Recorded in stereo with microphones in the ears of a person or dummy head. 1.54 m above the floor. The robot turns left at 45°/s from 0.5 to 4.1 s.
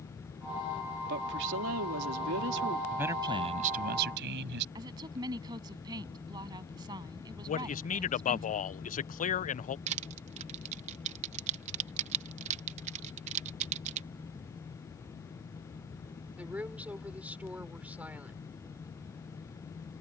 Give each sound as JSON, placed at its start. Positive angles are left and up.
{"t": 1.1, "sound": "a woman speaking", "azimuth_deg": -55}
{"t": 2.9, "sound": "a man speaking", "azimuth_deg": -5}
{"t": 4.8, "sound": "a woman speaking", "side_deg": -20}
{"t": 7.5, "sound": "a man speaking", "side_deg": 40}
{"t": 9.9, "sound": "crushing", "side_deg": -40}
{"t": 16.4, "sound": "a woman speaking", "side_deg": -5}